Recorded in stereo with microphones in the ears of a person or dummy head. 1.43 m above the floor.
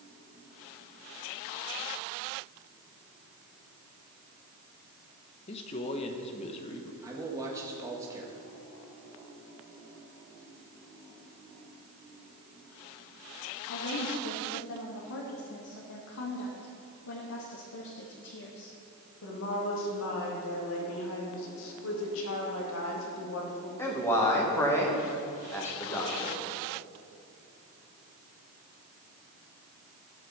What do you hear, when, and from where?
5.5 s a man speaking: 30° left (ahead or behind), 1.1 m
7.0 s a man speaking: 15° right (ahead or behind), 1.7 m
13.7 s a woman speaking: 70° left (ahead or behind), 1.4 m
19.2 s a woman speaking: 75° left (ahead or behind), 2 m
23.8 s a man speaking: 15° left (ahead or behind), 2 m